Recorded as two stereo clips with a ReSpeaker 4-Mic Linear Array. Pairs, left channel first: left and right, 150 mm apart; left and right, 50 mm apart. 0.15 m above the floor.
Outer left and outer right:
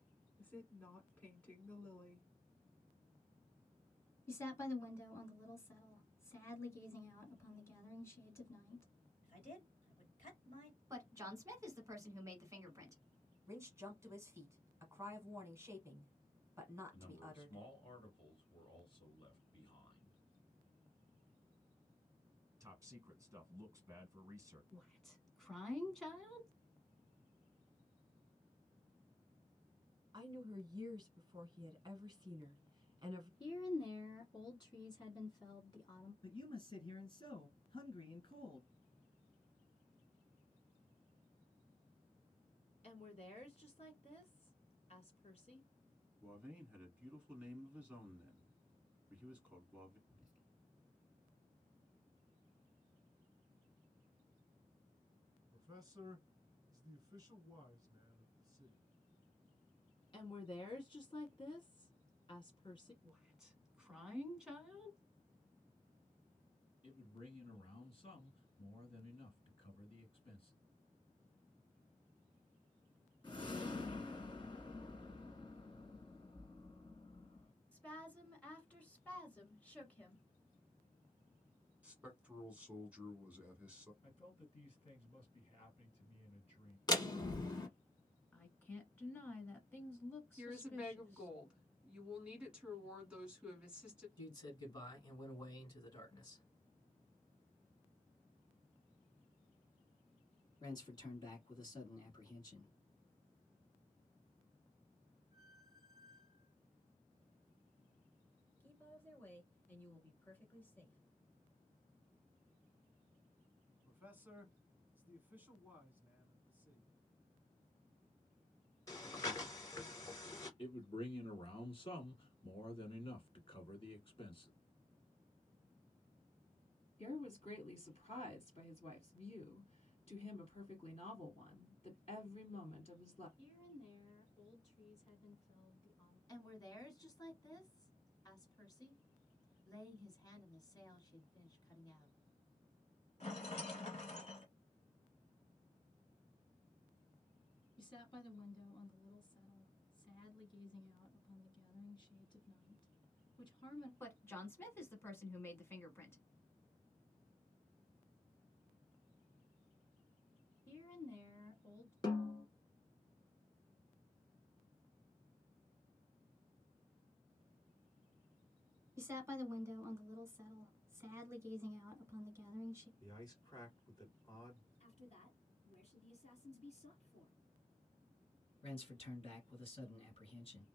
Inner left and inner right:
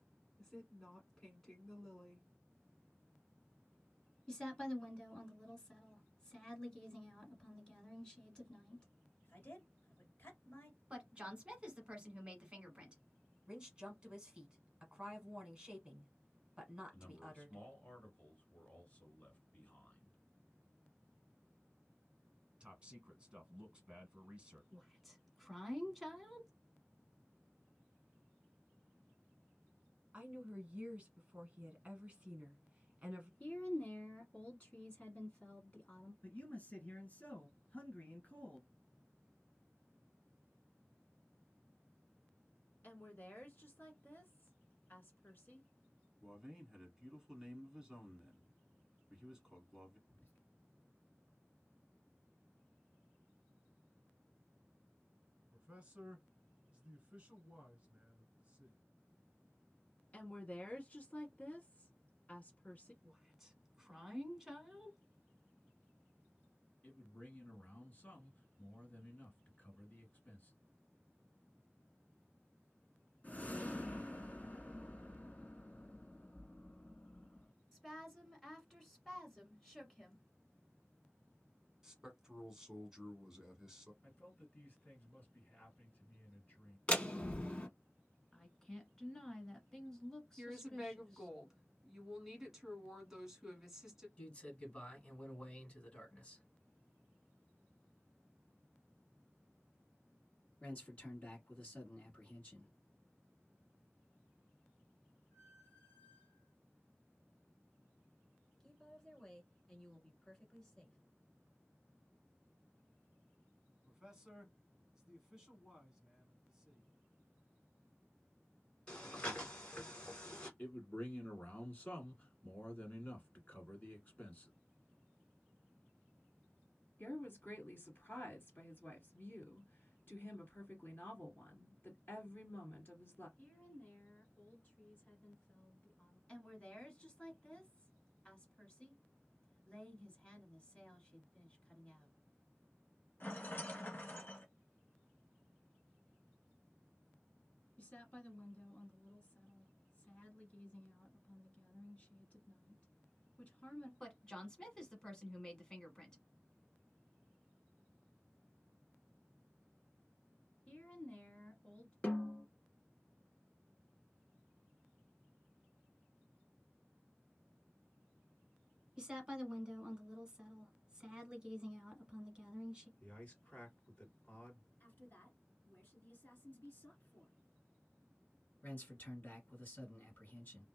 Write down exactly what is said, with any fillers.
Is it not painting the lily? He sat by the window on the little settle, sadly gazing out upon the gathering shades of night. If I did, I would cut my... But John Smith is the person who made the fingerprint. Wrench jumped to his feet, a cry of warning shaping, but not to be uttered. A number of small articles were also left behind. Top secret stuff looks bad for research. What? Crying child? I knew her years before he had ever seen her, and of here and there, old trees had been felled the autumn. But you must sit here and sew, hungry and cold. And were theirs just like this? Asked Percy. Gauvain had a beautiful name of his own then, for he was called Gauvain. Professor is the official wise man of the city. And were theirs just like this? Asked Percy. What? Crying child? It would bring in a round sum, more than enough to cover the expenses. Spasm after spasm shook him. Spectral soldier was at his side. I felt that these things must be happening to me in a dream. I can't deny that things look Here suspicious. Is a bag of gold. You will need it to reward those who have assisted. Jude said goodbye and went away into the darkness. Ransford turned back with a sudden apprehension. Keep out of their way, and you will be perfectly safe. Professor is the official wise man of the city. It would bring in a round sum, more than enough to cover the expenses. Pierre was greatly surprised by his wife's view, to him a perfectly novel one, that every moment of his life. Here and there, old trees had been felled the autumn. And were theirs just like this? Asked Percy, laying his hand on the sail she had finished cutting out. He sat by the window on the little settle, sadly gazing out upon the gathering shades of night, which harmon- But John Smith is the person who made the fingerprint. Here and there, old... He sat by the window on the little settle, sadly gazing out upon the gathering shades. The ice cracked with an odd... After that, where should the assassins be sought for? Ransford turned back with a sudden apprehension.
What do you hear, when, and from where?
0.4 s a woman speaking: 10° left (ahead or behind), 1.3 m
4.3 s a woman speaking: 20° left (ahead or behind), 1.9 m
9.2 s a woman speaking: 40° left (ahead or behind), 1.8 m
10.9 s a woman speaking: 20° right (ahead or behind), 1.1 m
13.5 s a woman speaking: 20° right (ahead or behind), 1.1 m
16.9 s a man speaking: 35° left (ahead or behind), 2.0 m
22.6 s a man speaking: 20° right (ahead or behind), 1.5 m
24.7 s a woman speaking: centre (ahead or behind), 1.0 m
30.1 s a woman speaking: 25° right (ahead or behind), 1.4 m
33.4 s a woman speaking: 30° left (ahead or behind), 1.4 m
36.2 s a man speaking: 35° left (ahead or behind), 1.8 m
42.8 s a woman speaking: 45° left (ahead or behind), 1.4 m
46.2 s a man speaking: 10° right (ahead or behind), 1.6 m
50.1 s whispering: 30° left (ahead or behind), 1.7 m
55.5 s a man speaking: 25° right (ahead or behind), 1.2 m
60.1 s a woman speaking: 35° left (ahead or behind), 1.2 m
63.0 s a woman speaking: 5° right (ahead or behind), 1.2 m
66.8 s a man speaking: 40° left (ahead or behind), 2 m
73.2 s a whoosh: 35° left (ahead or behind), 2.0 m
77.7 s a woman speaking: 10° left (ahead or behind), 1.6 m
81.8 s a man speaking: 10° right (ahead or behind), 1.1 m
84.0 s a man speaking: 40° left (ahead or behind), 2 m
86.9 s a door slam: 30° left (ahead or behind), 0.8 m
88.3 s a woman speaking: 15° left (ahead or behind), 1.2 m
90.4 s a woman speaking: 5° right (ahead or behind), 1.3 m
94.2 s a man speaking: 30° left (ahead or behind), 1.9 m
100.6 s a man speaking: 30° left (ahead or behind), 1.3 m
105.3 s a squeak: 50° left (ahead or behind), 1.8 m
108.6 s a woman speaking: 15° left (ahead or behind), 1.4 m
113.8 s a man speaking: 10° right (ahead or behind), 1.0 m
118.9 s breathing: 20° left (ahead or behind), 1.8 m
120.6 s a man speaking: 35° left (ahead or behind), 1.4 m
127.0 s a woman speaking: 45° left (ahead or behind), 1.8 m
133.4 s a woman speaking: 30° left (ahead or behind), 1.6 m
136.3 s a woman speaking: 25° left (ahead or behind), 1.6 m
143.2 s a rattle: 45° left (ahead or behind), 0.9 m
147.8 s a woman speaking: 35° left (ahead or behind), 1.4 m
154.0 s a woman speaking: 15° left (ahead or behind), 1.0 m
160.7 s a woman speaking: 20° left (ahead or behind), 1.6 m
162.0 s a snare drum: 30° left (ahead or behind), 1.4 m
169.0 s a woman speaking: 20° right (ahead or behind), 1.2 m
173.0 s a man speaking: 25° left (ahead or behind), 1.9 m
174.8 s a woman speaking: 50° left (ahead or behind), 1.7 m
178.6 s a man speaking: 40° left (ahead or behind), 2 m